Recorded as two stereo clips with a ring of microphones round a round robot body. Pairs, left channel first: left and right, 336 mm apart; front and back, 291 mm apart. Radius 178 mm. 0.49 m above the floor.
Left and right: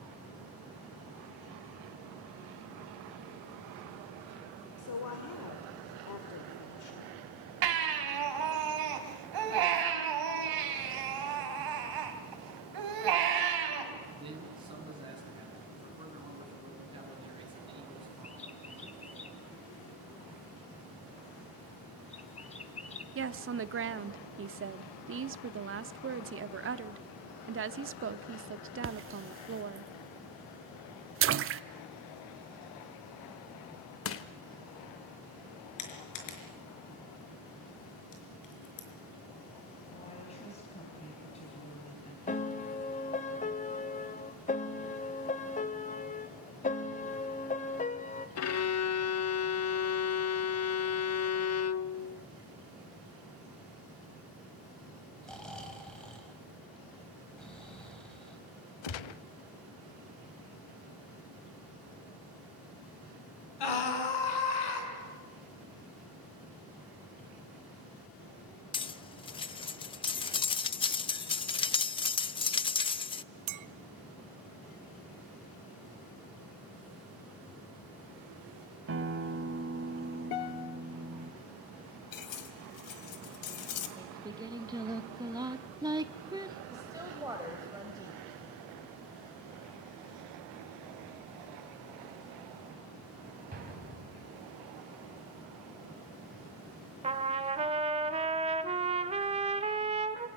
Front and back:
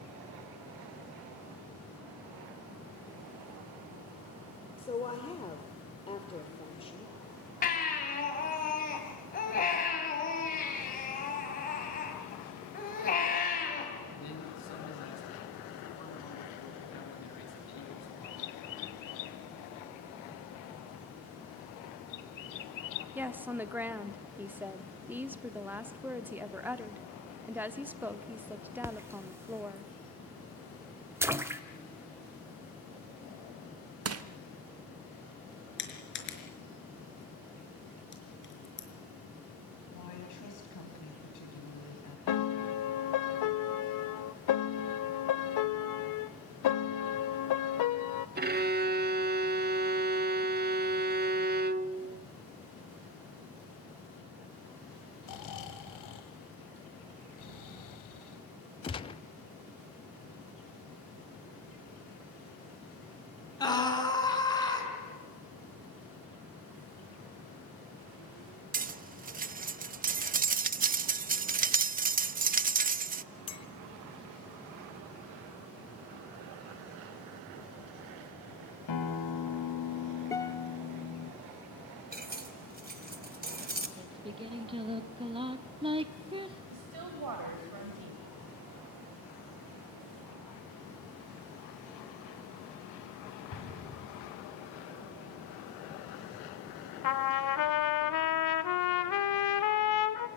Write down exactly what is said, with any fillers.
So I have, after a fashion. Yes, on the ground, he said. These were the last words he ever uttered, and as he spoke he slipped down upon the floor. Beginning to look a lot like Christmas. Still water to run deep.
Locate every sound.
4.8 s a woman speaking: 70° left, 2.5 m
7.6 s a baby crying: 65° right, 3 m
14.2 s a man speaking: 15° right, 7 m
18.2 s a bird: 20° left, 1.3 m
23.1 s a woman speaking: 100° right, 1.0 m
28.8 s a splash: 105° right, 0.7 m
34.0 s crushing: 140° left, 1.2 m
35.8 s crushing: 55° left, 5 m
39.9 s a woman speaking: 20° left, 3.5 m
42.3 s a piano: 20° left, 1.1 m
48.4 s a violin: 125° left, 0.9 m
55.2 s snoring: straight ahead, 3.5 m
58.8 s a gunshot: 75° left, 0.6 m
63.6 s a scream: 75° left, 7 m
68.7 s cutlery clinking: 150° left, 0.5 m
73.5 s a clink: 70° right, 0.8 m
78.9 s a guitar: 30° right, 1.5 m
80.3 s a guitar: 80° left, 0.6 m
82.1 s cutlery clinking: 120° left, 2.5 m
84.0 s singing: 145° right, 1.2 m
86.7 s a woman speaking: 170° right, 2.5 m
93.5 s an explosion: 25° right, 4.5 m
97.0 s a trumpet: 15° right, 1.0 m